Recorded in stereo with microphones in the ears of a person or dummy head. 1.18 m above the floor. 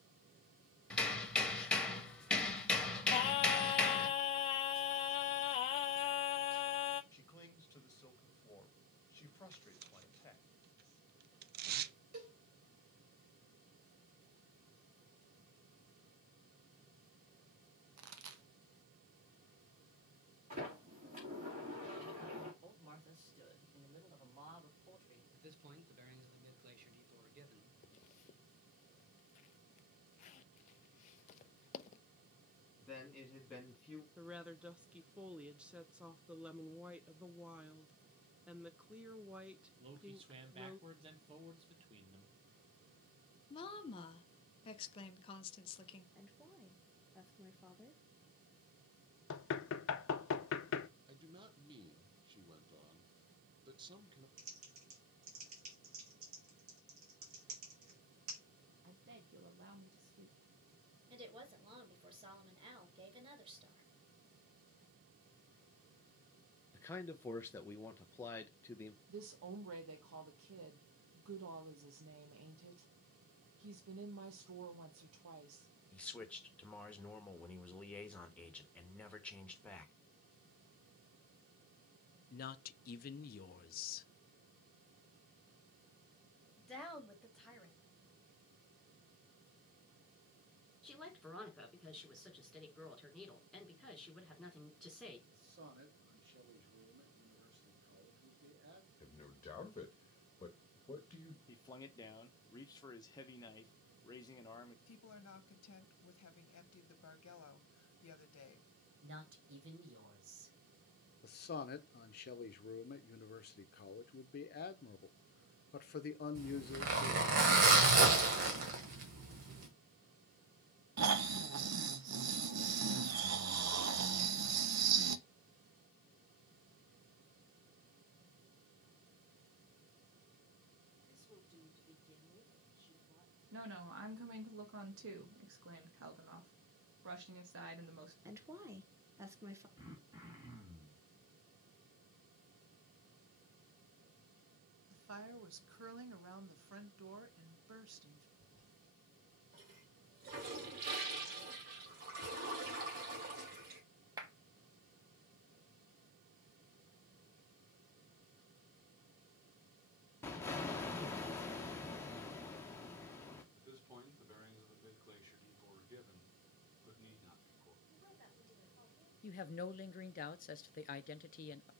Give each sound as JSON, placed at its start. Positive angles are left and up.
{"t": 0.9, "sound": "hammering", "side_deg": 5, "distance_m": 1.8}
{"t": 3.1, "sound": "singing", "side_deg": 30, "distance_m": 0.5}
{"t": 7.1, "sound": "a man speaking", "side_deg": 15, "distance_m": 1.5}
{"t": 9.5, "sound": "tearing paper", "side_deg": -50, "distance_m": 0.7}
{"t": 12.1, "sound": "a cowbell", "side_deg": -50, "distance_m": 3.5}
{"t": 18.0, "sound": "a pop", "side_deg": -90, "distance_m": 1.0}
{"t": 20.5, "sound": "a sliding door", "side_deg": -40, "distance_m": 3.5}
{"t": 22.6, "sound": "a man speaking", "side_deg": -40, "distance_m": 3.5}
{"t": 25.3, "sound": "a man speaking", "side_deg": -45, "distance_m": 1.5}
{"t": 27.8, "sound": "a zipper", "side_deg": 40, "distance_m": 0.6}
{"t": 32.8, "sound": "a man speaking", "side_deg": 5, "distance_m": 2.5}
{"t": 34.2, "sound": "a woman speaking", "side_deg": -5, "distance_m": 0.5}
{"t": 39.8, "sound": "a man speaking", "side_deg": -30, "distance_m": 1.2}
{"t": 43.5, "sound": "a woman speaking", "side_deg": 25, "distance_m": 1.0}
{"t": 46.1, "sound": "a woman speaking", "side_deg": 0, "distance_m": 0.9}
{"t": 49.3, "sound": "knocking", "side_deg": 65, "distance_m": 0.8}
{"t": 51.1, "sound": "a man speaking", "side_deg": -25, "distance_m": 1.1}
{"t": 54.4, "sound": "typing on a keyboard", "side_deg": -40, "distance_m": 2.5}
{"t": 58.8, "sound": "a woman speaking", "side_deg": -50, "distance_m": 0.9}
{"t": 61.1, "sound": "a woman speaking", "side_deg": -30, "distance_m": 2.5}
{"t": 66.7, "sound": "a man speaking", "side_deg": 15, "distance_m": 0.6}
{"t": 69.1, "sound": "a woman speaking", "side_deg": -80, "distance_m": 1.0}
{"t": 75.9, "sound": "a man speaking", "side_deg": 5, "distance_m": 1.4}
{"t": 82.3, "sound": "a woman speaking", "side_deg": 45, "distance_m": 0.7}
{"t": 86.6, "sound": "a woman speaking", "side_deg": 0, "distance_m": 2.0}
{"t": 90.8, "sound": "a woman speaking", "side_deg": 0, "distance_m": 3.0}
{"t": 95.3, "sound": "a man speaking", "side_deg": -60, "distance_m": 2.5}
{"t": 99.0, "sound": "a man speaking", "side_deg": 15, "distance_m": 1.3}
{"t": 101.5, "sound": "a man speaking", "side_deg": 20, "distance_m": 1.0}
{"t": 104.9, "sound": "a woman speaking", "side_deg": 80, "distance_m": 1.0}
{"t": 109.0, "sound": "a woman speaking", "side_deg": -60, "distance_m": 2.0}
{"t": 111.2, "sound": "a man speaking", "side_deg": 45, "distance_m": 0.9}
{"t": 116.3, "sound": "a zipper", "side_deg": -45, "distance_m": 1.4}
{"t": 121.0, "sound": "snoring", "side_deg": -80, "distance_m": 0.8}
{"t": 131.1, "sound": "a woman speaking", "side_deg": -15, "distance_m": 2.5}
{"t": 133.5, "sound": "a woman speaking", "side_deg": -70, "distance_m": 1.2}
{"t": 138.2, "sound": "a woman speaking", "side_deg": -15, "distance_m": 1.2}
{"t": 139.8, "sound": "throat clearing", "side_deg": -20, "distance_m": 1.8}
{"t": 144.9, "sound": "a woman speaking", "side_deg": -80, "distance_m": 1.1}
{"t": 148.4, "sound": "a toilet flushing", "side_deg": -50, "distance_m": 2.0}
{"t": 154.2, "sound": "a clap", "side_deg": -20, "distance_m": 1.5}
{"t": 160.2, "sound": "an explosion", "side_deg": 10, "distance_m": 1.0}
{"t": 163.5, "sound": "a man speaking", "side_deg": -20, "distance_m": 3.0}
{"t": 167.9, "sound": "a woman speaking", "side_deg": -50, "distance_m": 4.0}
{"t": 169.2, "sound": "a woman speaking", "side_deg": 40, "distance_m": 0.6}